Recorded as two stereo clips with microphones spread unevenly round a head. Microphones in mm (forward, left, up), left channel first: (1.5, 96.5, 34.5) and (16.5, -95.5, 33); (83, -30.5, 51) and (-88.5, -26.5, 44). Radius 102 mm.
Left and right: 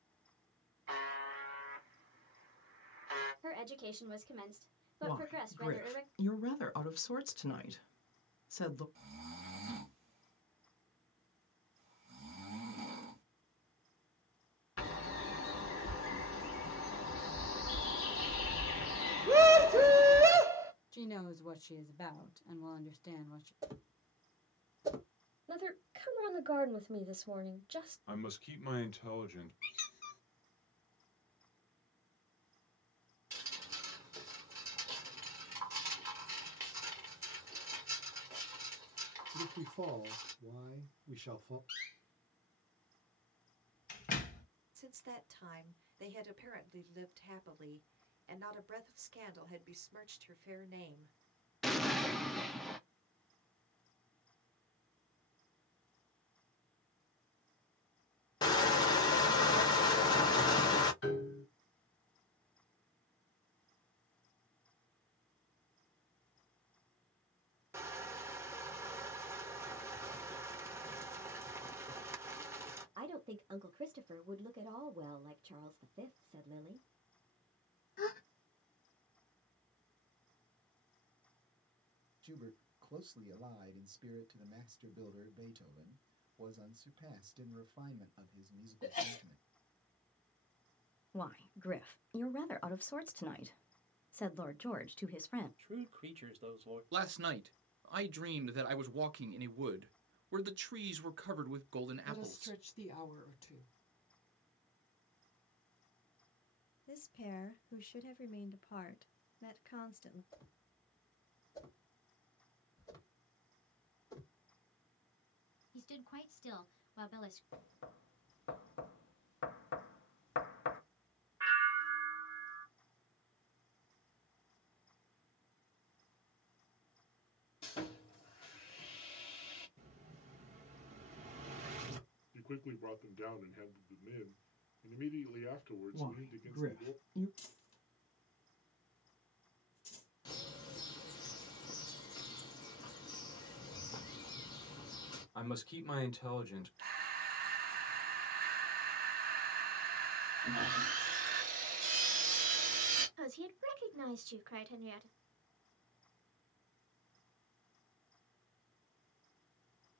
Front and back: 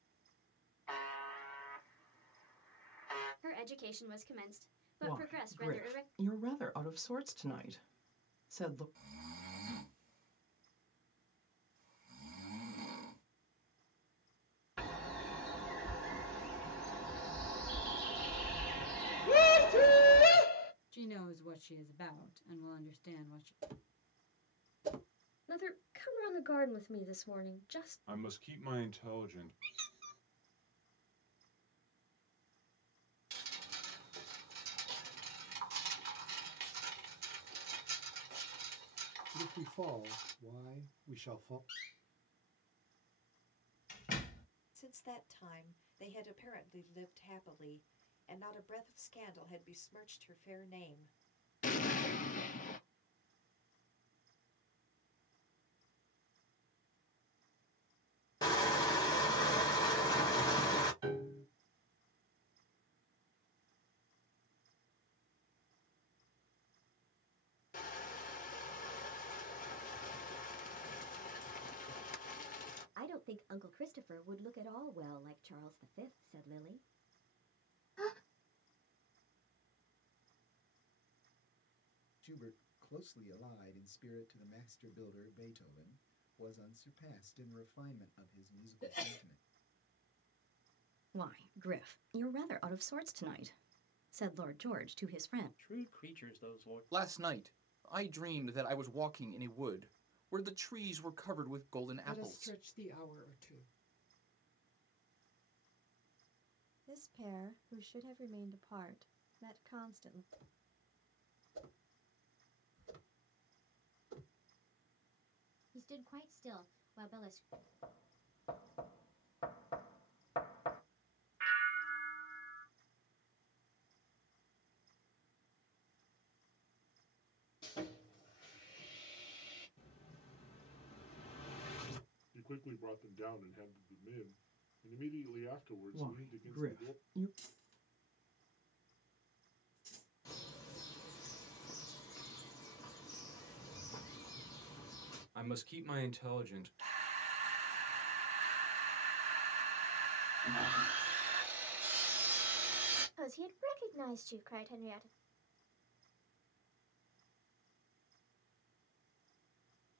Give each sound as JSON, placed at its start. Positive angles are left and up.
{"t": 0.9, "sound": "a buzzer", "azimuth_deg": -80, "distance_m": 1.2}
{"t": 3.4, "sound": "a woman speaking", "azimuth_deg": -155, "distance_m": 1.0}
{"t": 5.0, "sound": "a woman speaking", "azimuth_deg": 90, "distance_m": 0.8}
{"t": 8.9, "sound": "snoring", "azimuth_deg": -145, "distance_m": 0.9}
{"t": 14.8, "sound": "a bird", "azimuth_deg": 85, "distance_m": 1.4}
{"t": 19.3, "sound": "a scream", "azimuth_deg": -10, "distance_m": 0.5}
{"t": 20.9, "sound": "a woman speaking", "azimuth_deg": 25, "distance_m": 0.8}
{"t": 23.6, "sound": "a whoosh", "azimuth_deg": -155, "distance_m": 0.6}
{"t": 25.5, "sound": "a woman speaking", "azimuth_deg": -25, "distance_m": 0.8}
{"t": 28.1, "sound": "a man speaking", "azimuth_deg": 135, "distance_m": 0.9}
{"t": 29.6, "sound": "a squeak", "azimuth_deg": 125, "distance_m": 0.7}
{"t": 33.3, "sound": "dripping", "azimuth_deg": -160, "distance_m": 1.2}
{"t": 39.3, "sound": "a man speaking", "azimuth_deg": -140, "distance_m": 0.6}
{"t": 41.7, "sound": "a door slam", "azimuth_deg": 45, "distance_m": 0.9}
{"t": 44.8, "sound": "a woman speaking", "azimuth_deg": -50, "distance_m": 0.8}
{"t": 51.6, "sound": "an explosion", "azimuth_deg": 5, "distance_m": 0.5}
{"t": 58.4, "sound": "crushing", "azimuth_deg": 45, "distance_m": 0.6}
{"t": 61.0, "sound": "a piano", "azimuth_deg": 115, "distance_m": 1.8}
{"t": 67.7, "sound": "crushing", "azimuth_deg": -15, "distance_m": 0.7}
{"t": 73.0, "sound": "a woman speaking", "azimuth_deg": -150, "distance_m": 0.5}
{"t": 78.0, "sound": "a gasp", "azimuth_deg": 85, "distance_m": 0.7}
{"t": 82.2, "sound": "a man speaking", "azimuth_deg": -20, "distance_m": 0.7}
{"t": 88.8, "sound": "a sneeze", "azimuth_deg": 45, "distance_m": 1.4}
{"t": 91.1, "sound": "a woman speaking", "azimuth_deg": 175, "distance_m": 0.6}
{"t": 95.6, "sound": "a man speaking", "azimuth_deg": -35, "distance_m": 0.8}
{"t": 96.9, "sound": "a man speaking", "azimuth_deg": -110, "distance_m": 0.5}
{"t": 102.1, "sound": "a woman speaking", "azimuth_deg": 35, "distance_m": 1.2}
{"t": 106.9, "sound": "a woman speaking", "azimuth_deg": 120, "distance_m": 0.5}
{"t": 110.3, "sound": "a whoosh", "azimuth_deg": 165, "distance_m": 1.2}
{"t": 115.7, "sound": "a woman speaking", "azimuth_deg": 105, "distance_m": 0.9}
{"t": 117.5, "sound": "knocking", "azimuth_deg": 65, "distance_m": 0.7}
{"t": 121.4, "sound": "a bell", "azimuth_deg": -160, "distance_m": 1.1}
{"t": 127.6, "sound": "sawing", "azimuth_deg": 50, "distance_m": 1.0}
{"t": 129.8, "sound": "an explosion", "azimuth_deg": -40, "distance_m": 0.7}
{"t": 132.3, "sound": "a man speaking", "azimuth_deg": 60, "distance_m": 1.0}
{"t": 135.9, "sound": "a woman speaking", "azimuth_deg": 140, "distance_m": 1.3}
{"t": 137.4, "sound": "crumpling", "azimuth_deg": 140, "distance_m": 1.5}
{"t": 140.2, "sound": "a bird", "azimuth_deg": 50, "distance_m": 0.6}
{"t": 145.3, "sound": "a man speaking", "azimuth_deg": 160, "distance_m": 1.0}
{"t": 146.8, "sound": "breathing", "azimuth_deg": -130, "distance_m": 0.5}
{"t": 150.4, "sound": "sawing", "azimuth_deg": -105, "distance_m": 0.6}
{"t": 153.2, "sound": "a woman speaking", "azimuth_deg": -110, "distance_m": 0.8}